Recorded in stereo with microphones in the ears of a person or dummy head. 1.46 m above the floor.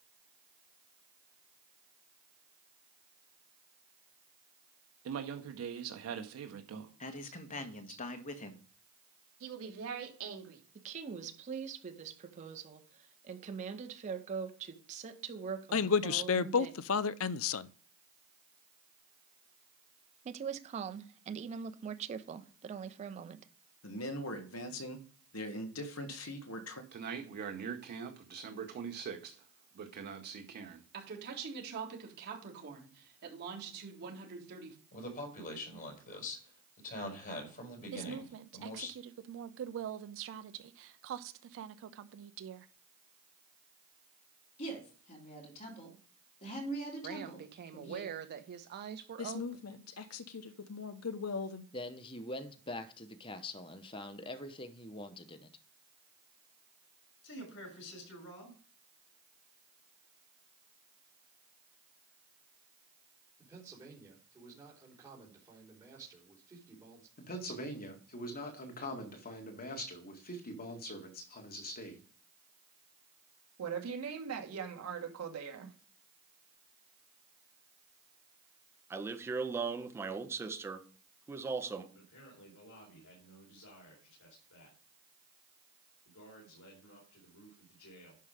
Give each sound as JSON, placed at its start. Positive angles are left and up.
{"t": 5.0, "sound": "a man speaking", "side_deg": -75, "distance_m": 1.6}
{"t": 7.0, "sound": "a man speaking", "side_deg": 40, "distance_m": 1.4}
{"t": 9.4, "sound": "a woman speaking", "side_deg": -75, "distance_m": 3.0}
{"t": 10.8, "sound": "a woman speaking", "side_deg": -40, "distance_m": 1.8}
{"t": 15.7, "sound": "a man speaking", "side_deg": 75, "distance_m": 0.6}
{"t": 20.2, "sound": "a woman speaking", "side_deg": -35, "distance_m": 0.9}
{"t": 23.8, "sound": "a man speaking", "side_deg": 75, "distance_m": 1.7}
{"t": 26.9, "sound": "a man speaking", "side_deg": -55, "distance_m": 1.7}
{"t": 30.9, "sound": "a woman speaking", "side_deg": -55, "distance_m": 3.5}
{"t": 34.9, "sound": "a man speaking", "side_deg": 50, "distance_m": 4.5}
{"t": 37.9, "sound": "a woman speaking", "side_deg": -65, "distance_m": 0.8}
{"t": 44.6, "sound": "a woman speaking", "side_deg": 40, "distance_m": 3.5}
{"t": 47.0, "sound": "a woman speaking", "side_deg": -55, "distance_m": 1.2}
{"t": 49.2, "sound": "a woman speaking", "side_deg": 85, "distance_m": 0.9}
{"t": 51.7, "sound": "a man speaking", "side_deg": 30, "distance_m": 0.8}
{"t": 57.2, "sound": "a man speaking", "side_deg": 70, "distance_m": 6.5}
{"t": 63.4, "sound": "a man speaking", "side_deg": -20, "distance_m": 4.0}
{"t": 67.2, "sound": "a man speaking", "side_deg": 45, "distance_m": 1.9}
{"t": 73.6, "sound": "a woman speaking", "side_deg": -80, "distance_m": 2.0}
{"t": 78.9, "sound": "a man speaking", "side_deg": -10, "distance_m": 1.6}
{"t": 81.9, "sound": "a man speaking", "side_deg": 70, "distance_m": 4.0}